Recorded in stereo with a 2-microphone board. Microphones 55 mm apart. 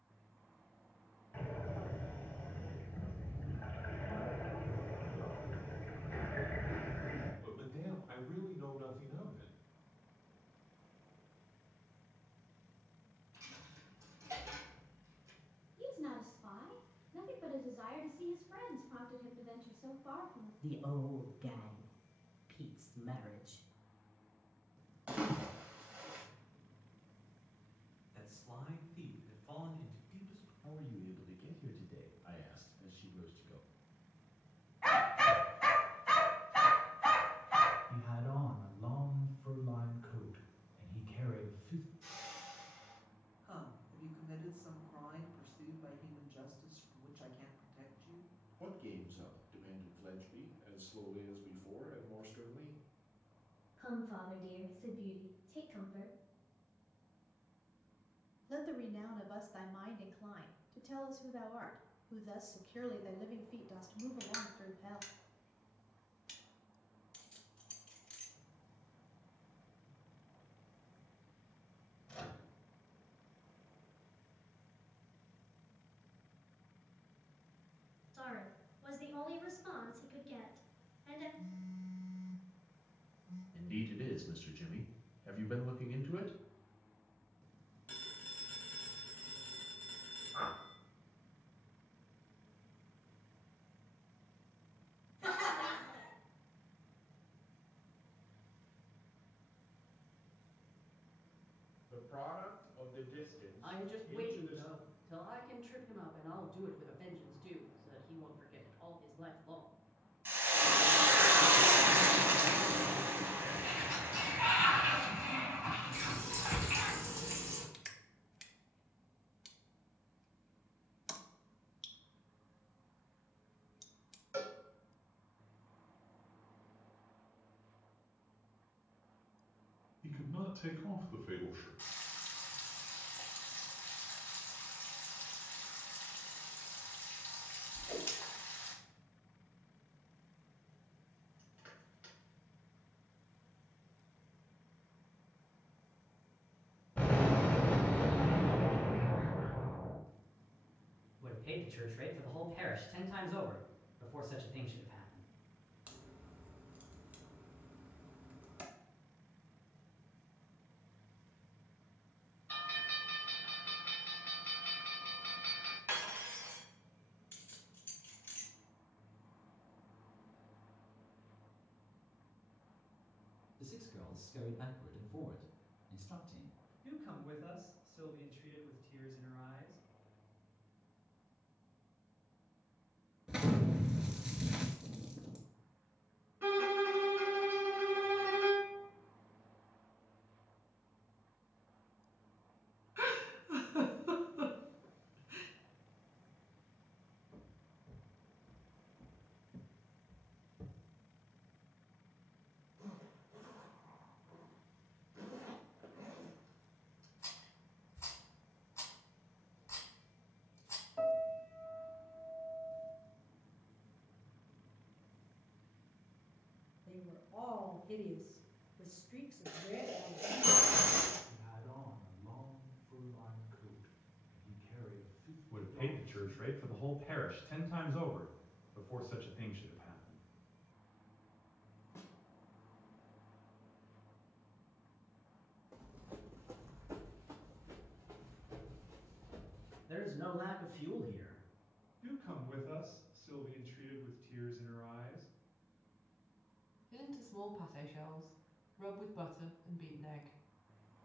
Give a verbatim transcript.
But madame, I really know nothing of it. He is not a spy. Nothing but a desire to see his friends prompted him to venture so far from the... The old gang. Pete's marriage. That sly thief had fallen into deepest... How were you able to get here today? I asked as she rose to go. He had on a long fur-lined coat, and he carried a fifth... Come, have you committed some crime pursued by human justice from which I can't protect you? What game's up? Demanded Fledgeby, as slowly as before, and more sternly. Come, father dear, said Beauty, take comfort. Let the renown of us thy mind incline, to tell us who thou art, who thus securely thy living feet dost move along through hell. Sorrow was the only response he could get, and... Indeed it is, Mister Jimmy. Have you been looking into it? The product of the distance... I'm just waiting, the... though, till I can trip him up, and I'll do it with a vengeance, too, so that he won't forget it all his life long. He could not take off the fatal shirt. Would have paid the church rate for the whole parish ten times over before such a thing should have happened. The six girls scurried backward and forward, instructing. Do come with us, Sylvie entreated with tears in her eyes. They were all hideous, with streaks of red and blue. He had on a long fur-lined coat, and he carried a fifty... Would have paid the church rate for the whole parish ten times over before such a thing should have happened. There's no lack of fuel here. Do come with us, Sylvie entreated with tears in her eyes. Fill into small pâté shells, rub with butter and beaten egg.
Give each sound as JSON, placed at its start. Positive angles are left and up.
{"t": 1.3, "sound": "breathing", "side_deg": 35, "distance_m": 1.0}
{"t": 7.4, "sound": "a man speaking", "side_deg": -35, "distance_m": 1.8}
{"t": 13.3, "sound": "a dropped coin", "side_deg": -70, "distance_m": 1.8}
{"t": 15.8, "sound": "a woman speaking", "side_deg": -20, "distance_m": 1.0}
{"t": 20.6, "sound": "a man speaking", "side_deg": -10, "distance_m": 0.9}
{"t": 25.1, "sound": "a splash", "side_deg": -25, "distance_m": 1.0}
{"t": 28.1, "sound": "a man speaking", "side_deg": 10, "distance_m": 1.6}
{"t": 30.6, "sound": "a man speaking", "side_deg": 30, "distance_m": 1.6}
{"t": 34.8, "sound": "a dog barking", "side_deg": 10, "distance_m": 0.7}
{"t": 37.9, "sound": "a man speaking", "side_deg": 20, "distance_m": 1.4}
{"t": 42.0, "sound": "a whoosh", "side_deg": 0, "distance_m": 1.6}
{"t": 43.4, "sound": "a woman speaking", "side_deg": -25, "distance_m": 1.2}
{"t": 48.6, "sound": "a man speaking", "side_deg": -40, "distance_m": 1.2}
{"t": 53.8, "sound": "a woman speaking", "side_deg": -5, "distance_m": 1.8}
{"t": 58.5, "sound": "a woman speaking", "side_deg": 0, "distance_m": 0.9}
{"t": 64.0, "sound": "crushing", "side_deg": 0, "distance_m": 1.3}
{"t": 67.1, "sound": "keys jangling", "side_deg": 20, "distance_m": 0.7}
{"t": 72.1, "sound": "a microwave", "side_deg": 20, "distance_m": 0.8}
{"t": 78.1, "sound": "a woman speaking", "side_deg": 0, "distance_m": 2.0}
{"t": 81.4, "sound": "a phone buzzing", "side_deg": -35, "distance_m": 2.0}
{"t": 83.5, "sound": "a man speaking", "side_deg": 20, "distance_m": 0.9}
{"t": 87.9, "sound": "a phone ringing", "side_deg": 35, "distance_m": 0.9}
{"t": 90.3, "sound": "a whoosh", "side_deg": -40, "distance_m": 1.0}
{"t": 95.2, "sound": "laughter", "side_deg": 10, "distance_m": 1.0}
{"t": 101.9, "sound": "a man speaking", "side_deg": 40, "distance_m": 1.2}
{"t": 103.6, "sound": "a woman speaking", "side_deg": -10, "distance_m": 1.7}
{"t": 110.2, "sound": "frying", "side_deg": -45, "distance_m": 0.6}
{"t": 113.5, "sound": "a sliding door", "side_deg": -25, "distance_m": 2.0}
{"t": 115.9, "sound": "a running tap", "side_deg": -55, "distance_m": 1.4}
{"t": 117.7, "sound": "crushing", "side_deg": 0, "distance_m": 0.6}
{"t": 124.3, "sound": "a cowbell", "side_deg": -55, "distance_m": 0.8}
{"t": 130.0, "sound": "a man speaking", "side_deg": -45, "distance_m": 2.0}
{"t": 131.8, "sound": "frying", "side_deg": 35, "distance_m": 0.9}
{"t": 137.8, "sound": "a whoosh", "side_deg": 45, "distance_m": 1.2}
{"t": 141.4, "sound": "crushing", "side_deg": -30, "distance_m": 1.8}
{"t": 147.0, "sound": "an explosion", "side_deg": 25, "distance_m": 1.6}
{"t": 151.2, "sound": "a man speaking", "side_deg": -25, "distance_m": 1.9}
{"t": 155.9, "sound": "a crack", "side_deg": -30, "distance_m": 0.8}
{"t": 162.5, "sound": "a bell", "side_deg": 35, "distance_m": 1.4}
{"t": 165.9, "sound": "cutlery clinking", "side_deg": -45, "distance_m": 1.1}
{"t": 167.3, "sound": "keys jangling", "side_deg": 40, "distance_m": 1.0}
{"t": 173.6, "sound": "a man speaking", "side_deg": 20, "distance_m": 1.4}
{"t": 176.8, "sound": "a man speaking", "side_deg": -15, "distance_m": 1.6}
{"t": 183.3, "sound": "an explosion", "side_deg": -10, "distance_m": 0.6}
{"t": 186.4, "sound": "a violin", "side_deg": -45, "distance_m": 0.7}
{"t": 193.0, "sound": "a giggle", "side_deg": -50, "distance_m": 0.8}
{"t": 197.3, "sound": "footsteps", "side_deg": -50, "distance_m": 1.1}
{"t": 202.8, "sound": "a zipper", "side_deg": -80, "distance_m": 1.4}
{"t": 207.2, "sound": "a rattle", "side_deg": 55, "distance_m": 1.5}
{"t": 211.0, "sound": "a piano", "side_deg": 0, "distance_m": 1.1}
{"t": 216.9, "sound": "a woman speaking", "side_deg": 15, "distance_m": 1.0}
{"t": 219.4, "sound": "a dropped coin", "side_deg": -50, "distance_m": 1.7}
{"t": 221.3, "sound": "a man speaking", "side_deg": -50, "distance_m": 1.9}
{"t": 225.5, "sound": "a man speaking", "side_deg": 25, "distance_m": 1.6}
{"t": 231.9, "sound": "a snare drum", "side_deg": 65, "distance_m": 0.8}
{"t": 235.7, "sound": "running footsteps", "side_deg": -10, "distance_m": 0.7}
{"t": 239.9, "sound": "a man speaking", "side_deg": -55, "distance_m": 1.8}
{"t": 242.0, "sound": "a man speaking", "side_deg": -30, "distance_m": 1.8}
{"t": 246.9, "sound": "a woman speaking", "side_deg": 5, "distance_m": 1.6}